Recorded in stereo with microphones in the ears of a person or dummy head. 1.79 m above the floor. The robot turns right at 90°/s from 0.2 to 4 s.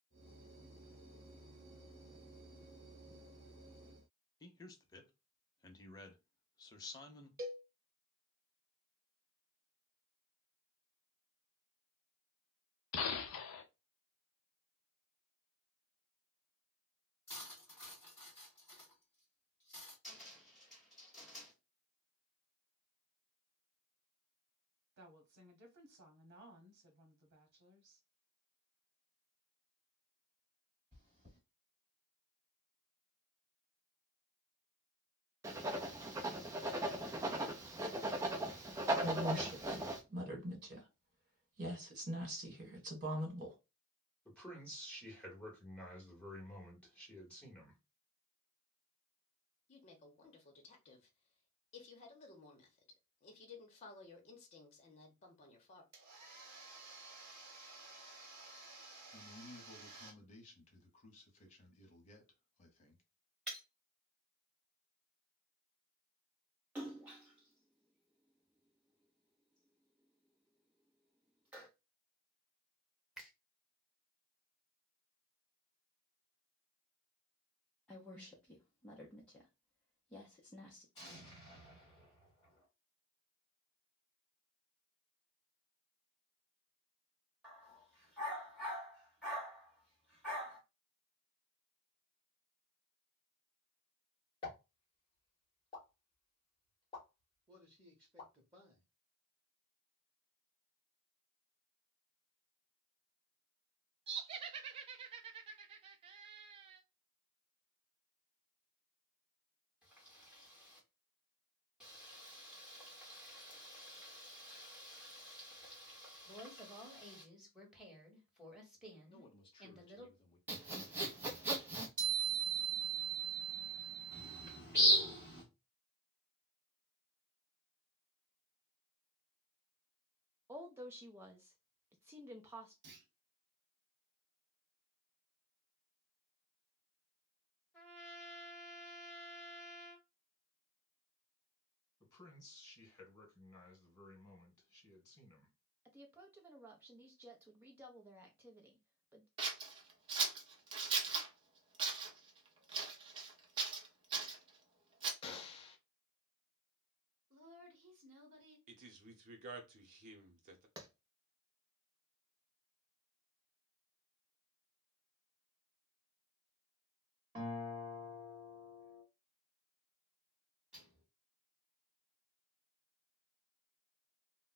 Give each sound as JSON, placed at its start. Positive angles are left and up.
{"t": 4.4, "sound": "a man speaking", "side_deg": 20, "distance_m": 0.6}
{"t": 7.4, "sound": "a cowbell", "side_deg": -20, "distance_m": 0.7}
{"t": 12.9, "sound": "a gunshot", "side_deg": 80, "distance_m": 0.5}
{"t": 17.3, "sound": "cutlery clinking", "side_deg": 15, "distance_m": 1.6}
{"t": 20.0, "sound": "a cupboard door", "side_deg": 0, "distance_m": 1.1}
{"t": 25.0, "sound": "a woman speaking", "side_deg": -60, "distance_m": 0.8}
{"t": 30.9, "sound": "chewing", "side_deg": -20, "distance_m": 1.8}
{"t": 35.4, "sound": "writing", "side_deg": -15, "distance_m": 0.6}
{"t": 39.0, "sound": "a woman speaking", "side_deg": -45, "distance_m": 1.5}
{"t": 44.2, "sound": "a man speaking", "side_deg": 5, "distance_m": 1.2}
{"t": 49.7, "sound": "a woman speaking", "side_deg": 35, "distance_m": 0.9}
{"t": 55.9, "sound": "a hair dryer", "side_deg": -50, "distance_m": 0.8}
{"t": 59.1, "sound": "a man speaking", "side_deg": 35, "distance_m": 1.0}
{"t": 63.5, "sound": "breaking glass", "side_deg": 0, "distance_m": 0.9}
{"t": 66.8, "sound": "a splash", "side_deg": -10, "distance_m": 1.1}
{"t": 73.2, "sound": "a finger snap", "side_deg": 0, "distance_m": 0.5}
{"t": 77.9, "sound": "a woman speaking", "side_deg": 5, "distance_m": 0.7}
{"t": 81.0, "sound": "an explosion", "side_deg": 25, "distance_m": 1.7}
{"t": 87.4, "sound": "a dog barking", "side_deg": 0, "distance_m": 1.7}
{"t": 94.4, "sound": "a pop", "side_deg": 25, "distance_m": 1.2}
{"t": 97.5, "sound": "a man speaking", "side_deg": -15, "distance_m": 0.7}
{"t": 104.1, "sound": "laughter", "side_deg": -30, "distance_m": 0.6}
{"t": 109.8, "sound": "a running tap", "side_deg": 0, "distance_m": 1.3}
{"t": 116.2, "sound": "a woman speaking", "side_deg": -5, "distance_m": 1.2}
{"t": 119.1, "sound": "a man speaking", "side_deg": 30, "distance_m": 0.8}
{"t": 120.5, "sound": "sawing", "side_deg": -10, "distance_m": 0.7}
{"t": 122.0, "sound": "a chime", "side_deg": -20, "distance_m": 1.8}
{"t": 124.1, "sound": "a bird", "side_deg": 10, "distance_m": 1.2}
{"t": 130.5, "sound": "a woman speaking", "side_deg": -15, "distance_m": 0.5}
{"t": 132.8, "sound": "a clunk", "side_deg": -60, "distance_m": 1.1}
{"t": 137.7, "sound": "a trumpet", "side_deg": 10, "distance_m": 1.1}
{"t": 142.0, "sound": "a man speaking", "side_deg": 15, "distance_m": 1.5}
{"t": 145.8, "sound": "a woman speaking", "side_deg": -10, "distance_m": 0.7}
{"t": 149.4, "sound": "scissors", "side_deg": -30, "distance_m": 0.7}
{"t": 155.2, "sound": "a gunshot", "side_deg": 30, "distance_m": 0.5}
{"t": 157.3, "sound": "a woman speaking", "side_deg": -40, "distance_m": 1.2}
{"t": 158.7, "sound": "a man speaking", "side_deg": -40, "distance_m": 0.7}
{"t": 160.8, "sound": "a clap", "side_deg": -20, "distance_m": 0.7}
{"t": 167.3, "sound": "a guitar", "side_deg": -25, "distance_m": 1.6}
{"t": 170.7, "sound": "a microwave", "side_deg": 0, "distance_m": 1.6}